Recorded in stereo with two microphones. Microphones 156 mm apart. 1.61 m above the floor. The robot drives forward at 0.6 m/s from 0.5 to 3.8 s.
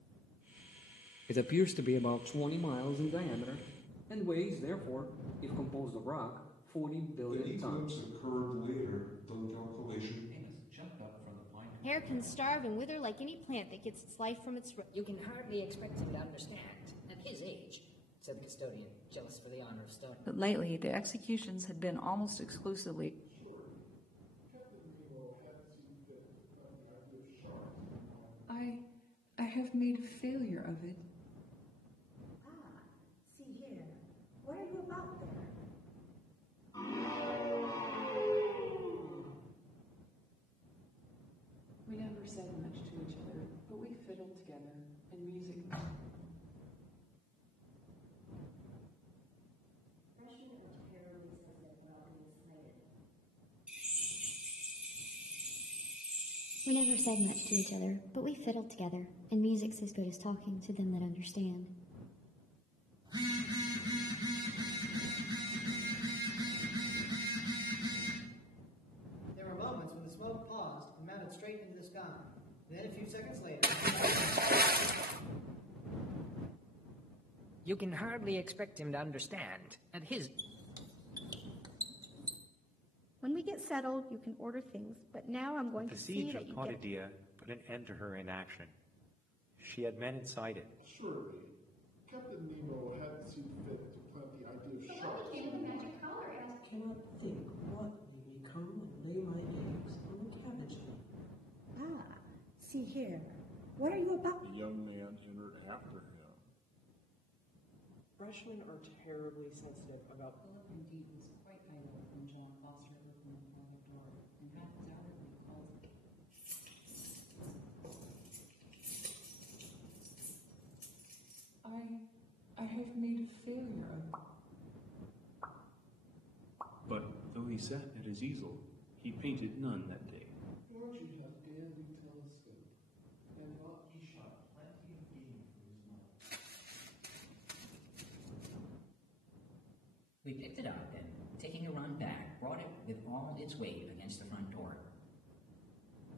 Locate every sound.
1.3 s a man speaking: 60° left (ahead or behind), 0.5 m; by 8.1 s 20° left (ahead or behind), 1.4 m
7.3 s a man speaking: 45° left (ahead or behind), 9.5 m
10.3 s a man speaking: 60° right (ahead or behind), 7 m
11.8 s a woman speaking: 50° left (ahead or behind), 0.7 m
14.9 s a man speaking: 35° left (ahead or behind), 2 m
20.3 s a woman speaking: 10° left (ahead or behind), 0.7 m
23.2 s a man speaking: 85° right, 8.5 m
28.5 s a woman speaking: 75° left (ahead or behind), 1.2 m
32.4 s a woman speaking: 15° left (ahead or behind), 9.5 m
36.7 s a scream: 25° left (ahead or behind), 8 m
41.9 s a woman speaking: 5° left (ahead or behind), 9 m
45.7 s knocking: 15° left (ahead or behind), 4.5 m
50.2 s a woman speaking: 70° right (ahead or behind), 5 m
53.7 s a drill: 5° right (ahead or behind), 4.5 m
56.7 s a woman speaking: 50° left (ahead or behind), 1.0 m
63.0 s a phone buzzing: 30° right (ahead or behind), 6.5 m
69.4 s a man speaking: 80° left, 4 m
73.6 s a splash: 80° right, 1.0 m
77.7 s a man speaking: 10° right (ahead or behind), 0.6 m
80.4 s a squeak: 25° right (ahead or behind), 1.2 m
83.2 s a woman speaking: 5° right (ahead or behind), 0.8 m
85.8 s a man speaking: 15° right (ahead or behind), 0.8 m
90.8 s a man speaking: 65° right (ahead or behind), 5 m
94.9 s a woman speaking: 85° right, 5.5 m
96.6 s a woman speaking: 35° left (ahead or behind), 5.5 m
101.8 s a woman speaking: 75° right (ahead or behind), 1.2 m
104.4 s a man speaking: 35° right (ahead or behind), 1.2 m
108.2 s a woman speaking: 55° left (ahead or behind), 2 m
110.4 s a woman speaking: 80° left, 8.5 m
115.8 s keys jangling: 75° right (ahead or behind), 4.5 m
121.6 s a woman speaking: 45° right (ahead or behind), 4 m
124.1 s a pop: 15° right (ahead or behind), 1.6 m
126.9 s a man speaking: 45° right (ahead or behind), 1.5 m
130.7 s a woman speaking: 60° right (ahead or behind), 10 m
133.9 s a man speaking: 5° left (ahead or behind), 8.5 m
136.2 s crumpling: 85° right, 1.3 m
140.2 s a man speaking: 85° left, 3 m